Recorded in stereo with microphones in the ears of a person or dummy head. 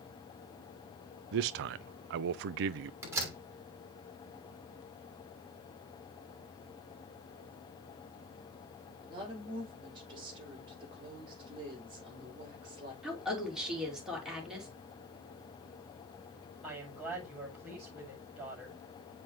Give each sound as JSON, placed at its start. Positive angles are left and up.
{"t": 1.3, "sound": "a man speaking", "side_deg": -60, "distance_m": 0.5}
{"t": 3.0, "sound": "a door slam", "side_deg": -15, "distance_m": 6.0}
{"t": 9.1, "sound": "a woman speaking", "side_deg": -25, "distance_m": 5.0}
{"t": 13.0, "sound": "a woman speaking", "side_deg": 0, "distance_m": 5.0}
{"t": 16.6, "sound": "a woman speaking", "side_deg": -5, "distance_m": 6.0}